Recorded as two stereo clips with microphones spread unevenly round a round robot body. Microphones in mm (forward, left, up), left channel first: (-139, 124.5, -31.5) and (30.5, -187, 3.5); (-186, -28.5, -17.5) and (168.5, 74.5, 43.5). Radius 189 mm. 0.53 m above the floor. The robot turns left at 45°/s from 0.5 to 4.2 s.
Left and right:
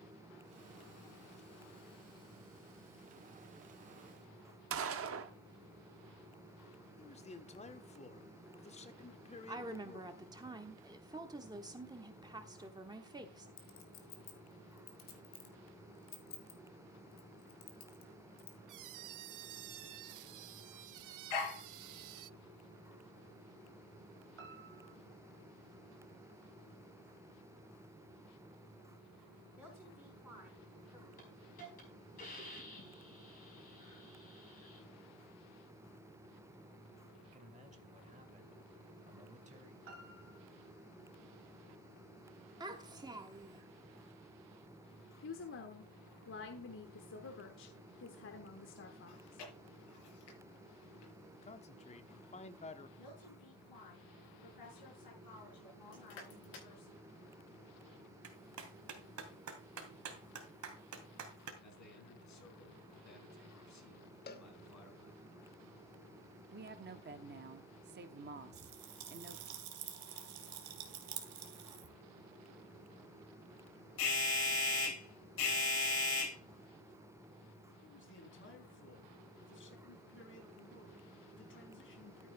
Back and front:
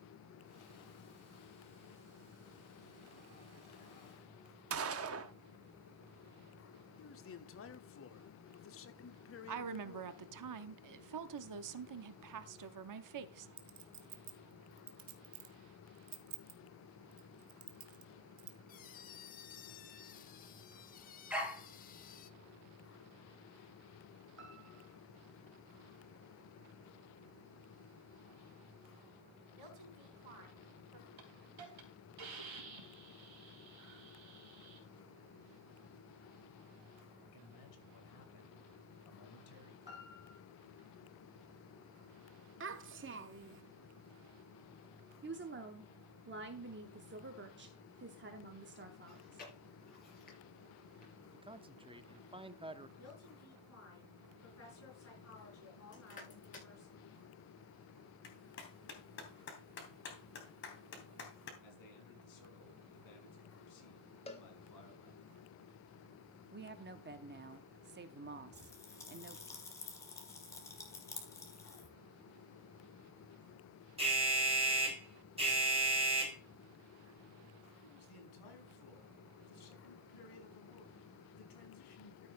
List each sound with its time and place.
4.7 s a gunshot: 25° right, 0.8 m
7.0 s a man speaking: 175° left, 1.4 m
9.5 s a woman speaking: 20° left, 0.9 m
13.6 s a clink: 55° left, 1.6 m
18.7 s a squeak: 100° right, 0.6 m
21.3 s a dog barking: 100° left, 2.5 m
24.4 s a piano: 50° right, 1.9 m
29.6 s a woman speaking: 25° left, 5.5 m
31.2 s a hiss: 50° left, 4 m
37.2 s a man speaking: 135° right, 3 m
39.9 s a piano: 70° right, 3 m
42.6 s a child speaking: 15° left, 0.8 m
45.2 s a woman speaking: 80° left, 1.2 m
49.1 s chewing: 130° left, 7 m
51.3 s a man speaking: 95° left, 0.6 m
53.0 s a woman speaking: 145° left, 6 m
55.9 s crushing: 125° left, 8 m
58.2 s a clap: 105° right, 3 m
61.6 s a man speaking: 160° left, 5 m
64.3 s a cowbell: 150° left, 1.5 m
66.5 s a woman speaking: 30° right, 1.0 m
68.5 s a pop: 85° right, 2.5 m
74.0 s an alarm: 95° left, 4.5 m
77.8 s a man speaking: 175° left, 5 m